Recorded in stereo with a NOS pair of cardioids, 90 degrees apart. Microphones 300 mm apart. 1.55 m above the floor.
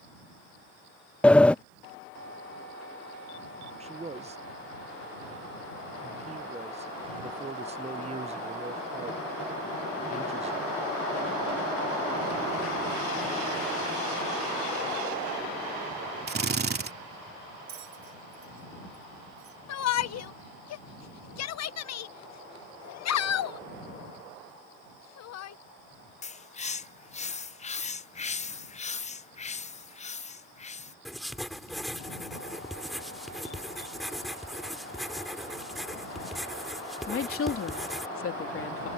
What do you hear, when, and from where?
1.2 s a sliding door: 5° left
3.8 s a man speaking: 20° right
16.3 s a drill: 35° right
17.7 s a bell: 65° right
19.7 s a shout: 60° left
26.2 s a bird: 25° left
31.1 s writing: straight ahead
37.1 s a woman speaking: 45° left